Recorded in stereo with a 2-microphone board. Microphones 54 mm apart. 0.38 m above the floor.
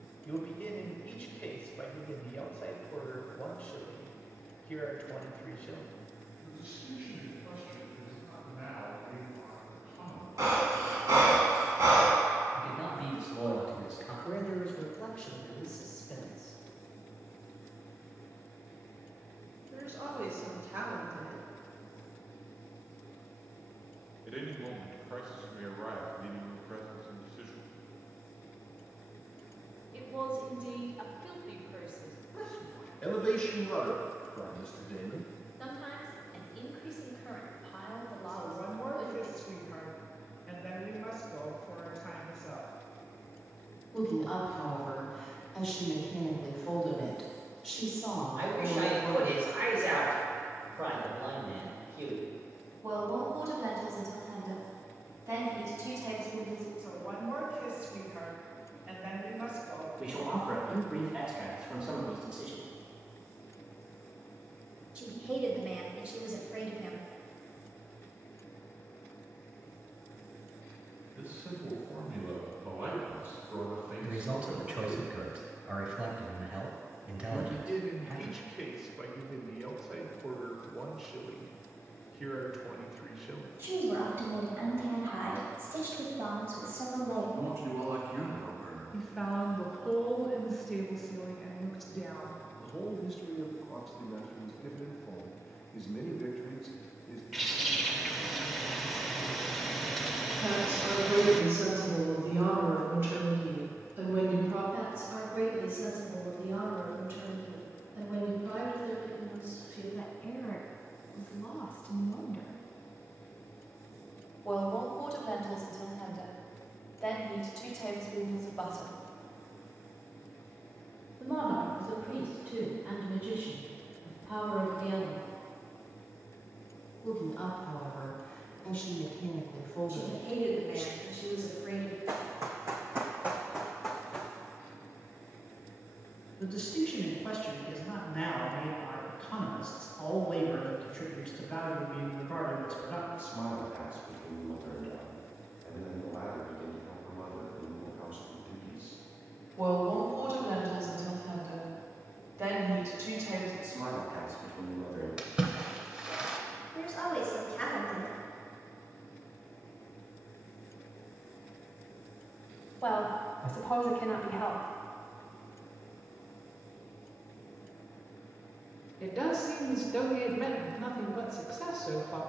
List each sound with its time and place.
0.2 s a man speaking: 25° left (ahead or behind), 1.0 m
6.4 s a man speaking: 35° right (ahead or behind), 1.9 m
10.4 s breathing: 75° right (ahead or behind), 1.8 m
12.6 s a man speaking: 10° right (ahead or behind), 1.6 m
14.2 s a man speaking: 20° left (ahead or behind), 0.9 m
19.7 s a woman speaking: 50° right (ahead or behind), 1.3 m
24.3 s a man speaking: 15° right (ahead or behind), 0.8 m
29.9 s a woman speaking: 25° right (ahead or behind), 0.9 m
32.3 s a man speaking: 15° left (ahead or behind), 1.3 m
35.6 s a woman speaking: centre (ahead or behind), 1.8 m
38.3 s a woman speaking: 5° left (ahead or behind), 1.0 m
43.9 s a woman speaking: centre (ahead or behind), 1.3 m
48.4 s a man speaking: 45° right (ahead or behind), 1.9 m
52.8 s a woman speaking: 70° right (ahead or behind), 2.5 m
56.8 s a woman speaking: 25° right (ahead or behind), 1.7 m
60.0 s a man speaking: 15° right (ahead or behind), 1.2 m
65.0 s a woman speaking: 20° right (ahead or behind), 1.3 m
71.2 s a man speaking: 35° right (ahead or behind), 1.8 m
74.0 s a man speaking: 25° right (ahead or behind), 1.2 m
77.3 s a man speaking: 5° right (ahead or behind), 0.8 m
83.6 s a woman speaking: 50° right (ahead or behind), 2.5 m
87.3 s a man speaking: 65° right (ahead or behind), 2 m
88.9 s a woman speaking: centre (ahead or behind), 0.9 m
92.6 s a man speaking: 5° left (ahead or behind), 1.1 m
97.3 s a bird: centre (ahead or behind), 0.6 m
100.4 s a woman speaking: 45° right (ahead or behind), 2 m
104.7 s a woman speaking: 45° right (ahead or behind), 2 m
109.9 s a woman speaking: 25° left (ahead or behind), 1.2 m
114.5 s a woman speaking: 15° left (ahead or behind), 1.2 m
121.2 s a woman speaking: 35° right (ahead or behind), 1.6 m
127.0 s a woman speaking: 25° left (ahead or behind), 1.0 m
129.9 s a woman speaking: 50° right (ahead or behind), 2 m
132.1 s running footsteps: 75° right (ahead or behind), 1.2 m; by 134.3 s 15° left (ahead or behind), 1.2 m
136.4 s a man speaking: 20° left (ahead or behind), 1.3 m
143.2 s a man speaking: 30° right (ahead or behind), 1.9 m
149.6 s a woman speaking: 55° right (ahead or behind), 1.7 m
153.6 s a man speaking: 65° right (ahead or behind), 2 m
155.2 s a splash: 15° right (ahead or behind), 0.7 m
156.7 s a woman speaking: 20° left (ahead or behind), 1.4 m
162.8 s a woman speaking: 20° left (ahead or behind), 1.1 m
169.0 s a woman speaking: 5° right (ahead or behind), 1.1 m